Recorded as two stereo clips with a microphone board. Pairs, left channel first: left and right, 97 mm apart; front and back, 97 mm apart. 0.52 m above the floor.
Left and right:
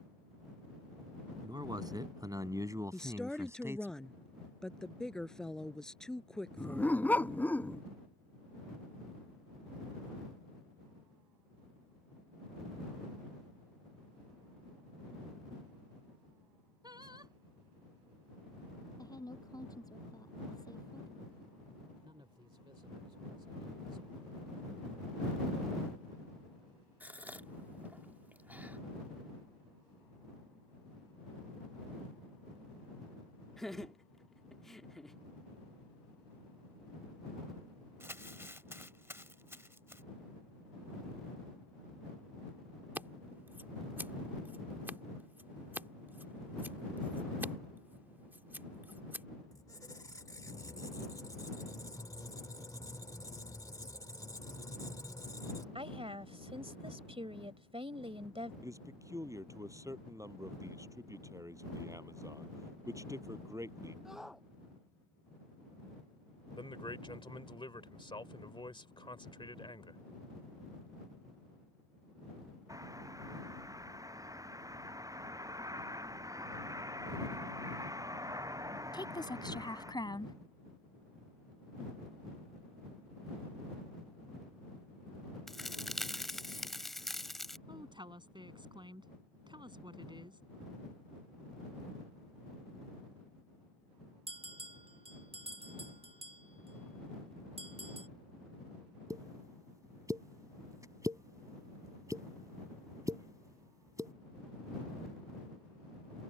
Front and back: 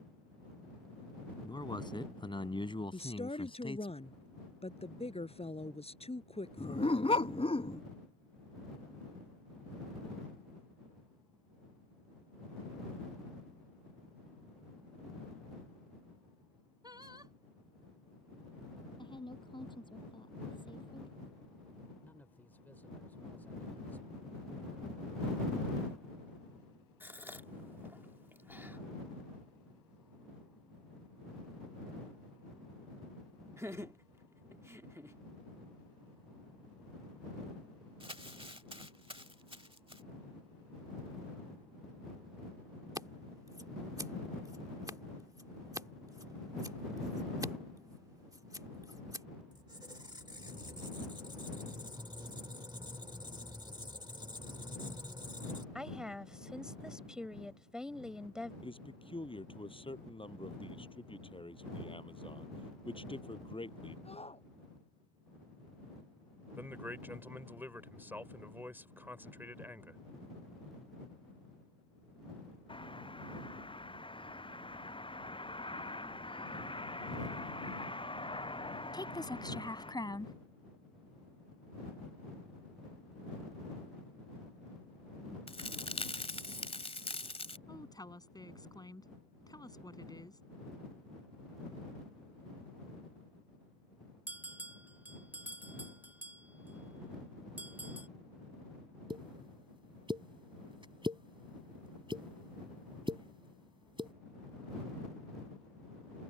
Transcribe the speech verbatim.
Nor was it an unusual he thing for statesmen. He started to run, but the bigger fellow was too quick for him. I had no conscience or thought. Be safe for none of these visitors was I have, since this period, vainly endeavored. It is peculiar to a certain number of these tributaries of the Amazon, which differ greatly. Oh. Then the great gentleman delivered himself in a voice of concentrated anger. Take this extra half crown. Tell us, they exclaimed. Tell us what it is.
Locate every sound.
1.4 s a man speaking: 45° right; by 3.9 s 25° right
2.9 s a woman speaking: 5° left
6.6 s a dog barking: 20° left
16.8 s singing: 135° right
19.0 s a woman speaking: 40° left
22.0 s a man speaking: 70° right
27.0 s a gasp: 140° right
33.6 s laughter: 175° left
38.0 s crumpling: 155° right
43.0 s scissors: 150° right
49.5 s a squeak: 140° left
55.8 s a woman speaking: 100° right
58.6 s a man speaking: 30° right
64.0 s a shout: 5° right
66.6 s a man speaking: 110° left
72.7 s a bird: 35° right
78.9 s a woman speaking: 45° left
85.5 s a crack: 5° left
87.7 s a woman speaking: 50° right
94.3 s a bell: 110° right
99.1 s a pop: 145° right